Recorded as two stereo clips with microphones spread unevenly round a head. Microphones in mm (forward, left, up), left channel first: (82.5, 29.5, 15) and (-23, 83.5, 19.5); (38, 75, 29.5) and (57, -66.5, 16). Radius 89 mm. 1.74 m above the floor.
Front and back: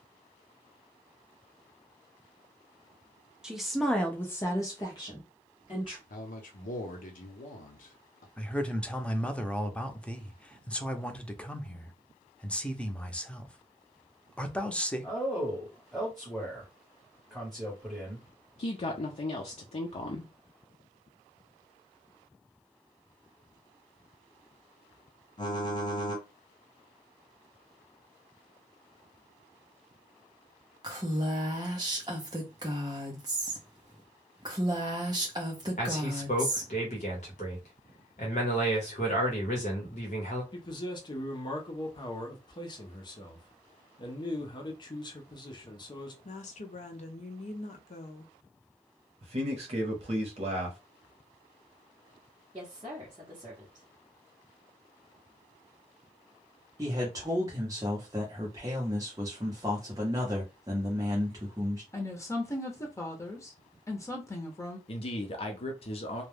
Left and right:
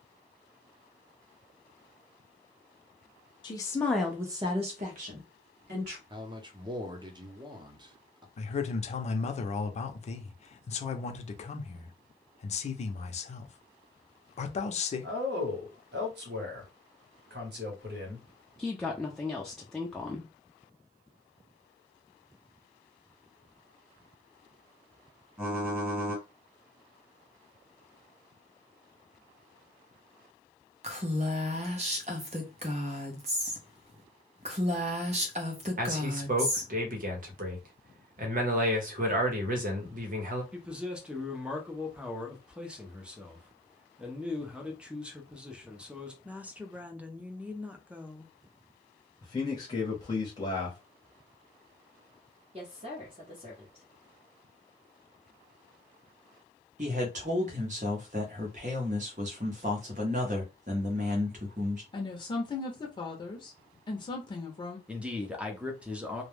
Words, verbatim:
She smiled with satisfaction. And tr- How much more did you want? I heard him tell my mother all about thee, and so I wanted to come here and see thee myself. Art thou sick? Oh, elsewhere, Conseil put in. He'd got nothing else to think on. Clash of the Gods. Clash of the As Gods. As he spoke, day began to break, and Menelaus, who had already risen, leaving Hel- She possessed a remarkable power of placing herself, and knew how to choose her position so as... Master Brandon, you need not go. The Phoenix gave a pleased laugh. Yes, sir, said the servant. He had told himself that her paleness was from thoughts of another than the man to whom she... I know something of the fathers, and something of Rome. Indeed, I gripped his arm.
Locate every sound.
3.4 s a woman speaking: 75° left, 0.6 m; by 6.0 s 90° right, 1.1 m
6.1 s a man speaking: 20° right, 0.8 m
8.4 s a man speaking: 55° left, 0.6 m
15.0 s a man speaking: 115° right, 1.0 m
18.6 s a woman speaking: 10° left, 0.5 m
25.4 s typing on a keyboard: 10° right, 1.9 m
30.8 s a woman speaking: 140° right, 0.5 m
35.8 s a man speaking: 65° right, 0.9 m
40.5 s a man speaking: 5° left, 0.7 m
46.2 s a woman speaking: straight ahead, 0.7 m
49.2 s a man speaking: 155° left, 0.9 m
52.5 s a woman speaking: 145° right, 0.8 m
56.8 s a man speaking: 135° right, 0.7 m
61.9 s a woman speaking: 40° left, 0.7 m
64.9 s a man speaking: straight ahead, 0.6 m